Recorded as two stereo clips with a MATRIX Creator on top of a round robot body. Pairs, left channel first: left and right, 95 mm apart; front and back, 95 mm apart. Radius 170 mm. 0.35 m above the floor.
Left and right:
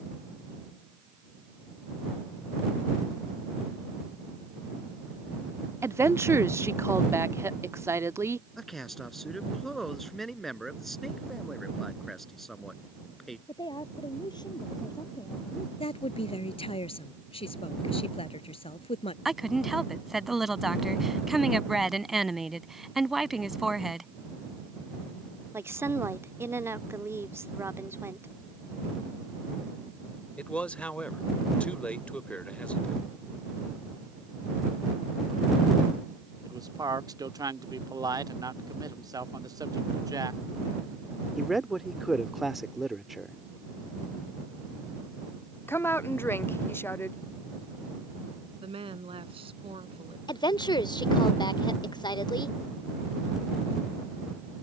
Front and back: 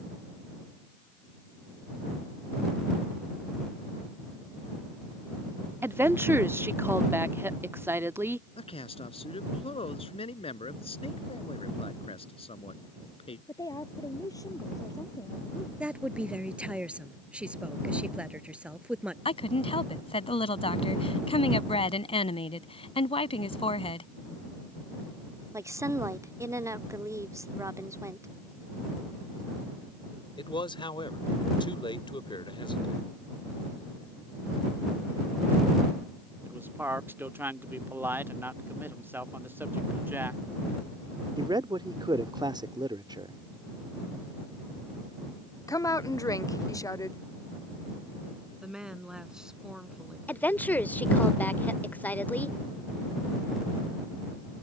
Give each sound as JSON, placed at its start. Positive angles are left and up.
{"t": 5.8, "sound": "a woman speaking", "azimuth_deg": -130}
{"t": 8.6, "sound": "a man speaking", "azimuth_deg": 5}
{"t": 13.5, "sound": "a woman speaking", "azimuth_deg": 50}
{"t": 15.8, "sound": "a woman speaking", "azimuth_deg": 105}
{"t": 19.2, "sound": "a woman speaking", "azimuth_deg": 0}
{"t": 25.5, "sound": "a woman speaking", "azimuth_deg": -140}
{"t": 30.4, "sound": "a man speaking", "azimuth_deg": 15}
{"t": 36.5, "sound": "a man speaking", "azimuth_deg": -120}
{"t": 41.4, "sound": "a man speaking", "azimuth_deg": -175}
{"t": 45.7, "sound": "a woman speaking", "azimuth_deg": 35}
{"t": 48.6, "sound": "a woman speaking", "azimuth_deg": -95}
{"t": 50.3, "sound": "a woman speaking", "azimuth_deg": 70}